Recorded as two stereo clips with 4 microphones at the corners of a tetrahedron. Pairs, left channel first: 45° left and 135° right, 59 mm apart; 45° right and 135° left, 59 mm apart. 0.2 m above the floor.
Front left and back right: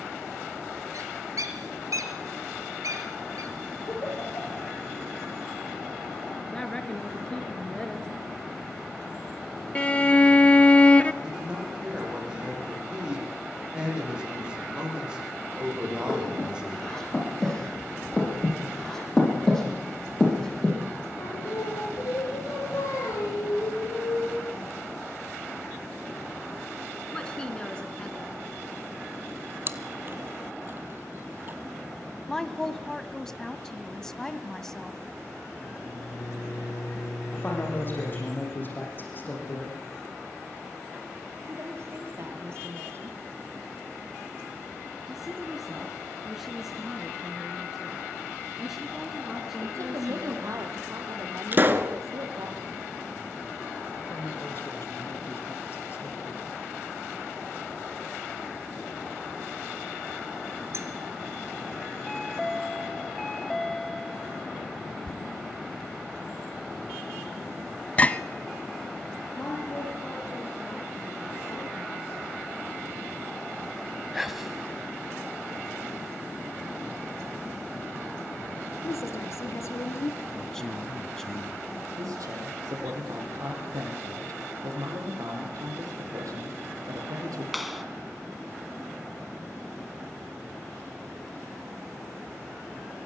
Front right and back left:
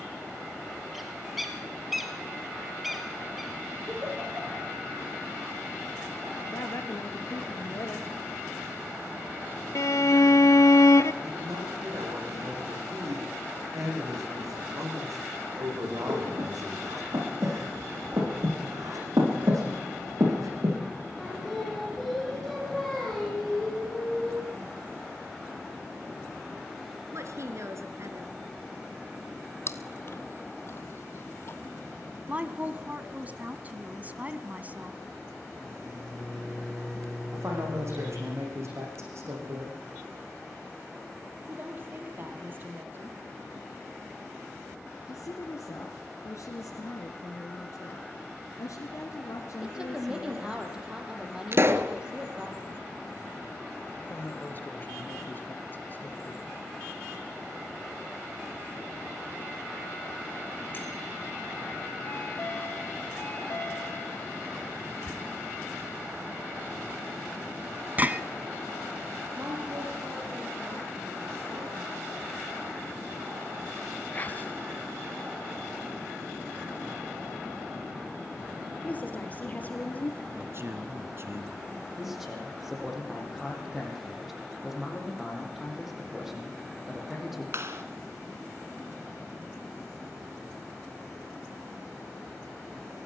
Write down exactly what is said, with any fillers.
My whole heart goes out to you in spite of myself. I find that illustration on Mercury's back still good. You don't think that, Mister Milton. To see the result, where she is tired from her nature, and she began to walk gently and slowly. Alice can't have a money to see it done. I find that illustration on Mercury's back still good. My whole heart goes out to you in spite of myself. Missus Darcy has her room. Jane, oh Jane. This chair, supported by a carved dinner plate, was modeled upon a ponderous proportion for the perpetuity.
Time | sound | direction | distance
0.9 | a bird | 135° right | 3 m
3.9 | a giggle | 80° left | 8 m
6.5 | a woman speaking | 30° right | 2.5 m
9.8 | a violin | 20° right | 0.7 m
11.2 | a man speaking | 150° left | 9.5 m
16.1 | breathing | 125° left | 8.5 m
21.2 | singing | 45° left | 9 m
27.1 | a woman speaking | 115° left | 3 m
29.7 | chewing | 85° right | 1.1 m
32.3 | a woman speaking | 120° left | 1.4 m
35.6 | a microwave | 35° left | 8.5 m
37.3 | a man speaking | 100° left | 9.5 m
41.4 | a woman speaking | 170° right | 4 m
45.1 | a woman speaking | 50° right | 2.5 m
49.6 | a woman speaking | 150° right | 5.5 m
51.5 | a pop | 175° left | 1.2 m
54.0 | a man speaking | 10° left | 3 m
60.7 | keys jangling | 100° right | 3 m
62.0 | a chime | 40° right | 0.8 m
65.1 | knocking | 95° left | 1.0 m
69.4 | a woman speaking | 95° left | 7 m
74.1 | whispering | 55° right | 1.6 m
78.8 | a woman speaking | 15° left | 3.5 m
80.3 | a man speaking | 125° left | 2 m
82.0 | a man speaking | 140° right | 7 m
87.5 | a clap | 140° left | 2.0 m